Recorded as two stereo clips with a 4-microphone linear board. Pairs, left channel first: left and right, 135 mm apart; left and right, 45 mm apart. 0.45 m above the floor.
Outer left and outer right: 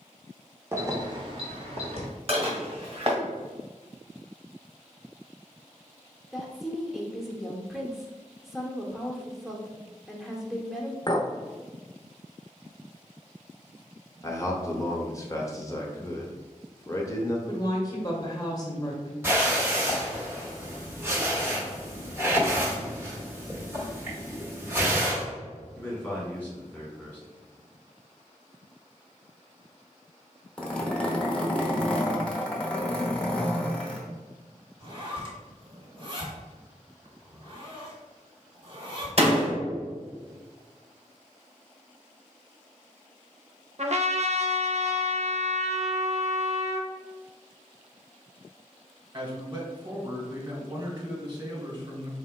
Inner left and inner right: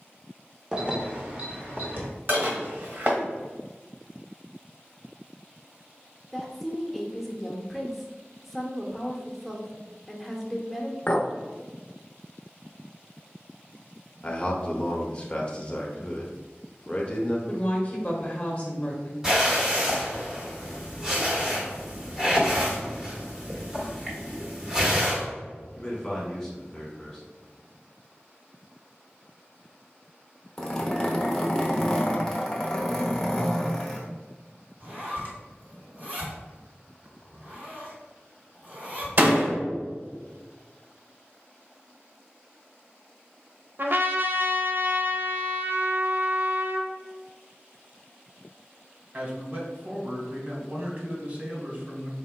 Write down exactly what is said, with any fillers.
That seeming ape is a young prince, son of a powerful sultan, and has been better. I hopped along as fast as I could, for I did not want to keep up a house in Brooklyn. You made a fine use of the third person. As we went forward, we met one or two of the sailors from the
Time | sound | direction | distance
0.7 | keys jangling | 20° right (ahead or behind) | 0.8 m
2.3 | dishes clattering | 45° right (ahead or behind) | 1.5 m
6.3 | a woman speaking | centre (ahead or behind) | 0.8 m
11.1 | a clink | 30° left (ahead or behind) | 0.7 m
14.2 | a man speaking | 25° left (ahead or behind) | 0.8 m
17.5 | a woman speaking | 30° left (ahead or behind) | 1.1 m
19.2 | a whoosh | 15° right (ahead or behind) | 1.2 m
25.8 | a man speaking | 15° left (ahead or behind) | 1.4 m
30.6 | a zipper | 10° left (ahead or behind) | 0.8 m
34.8 | a zipper | 40° right (ahead or behind) | 1.3 m
39.2 | a door slam | 50° right (ahead or behind) | 1.3 m
43.8 | a trumpet | 55° right (ahead or behind) | 0.6 m
49.1 | a man speaking | 35° right (ahead or behind) | 1.5 m